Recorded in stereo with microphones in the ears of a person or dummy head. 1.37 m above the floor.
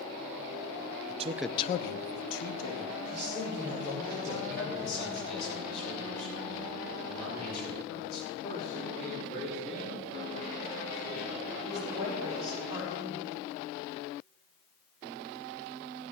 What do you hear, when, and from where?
1.1 s a man speaking: 45° right (ahead or behind), 0.7 m; by 3.0 s 80° left, 2.5 m
3.0 s a man speaking: 30° left (ahead or behind), 5.5 m
4.5 s a man speaking: 60° left (ahead or behind), 6.5 m
8.3 s a man speaking: 30° left (ahead or behind), 3 m
11.6 s a woman speaking: 85° left, 7 m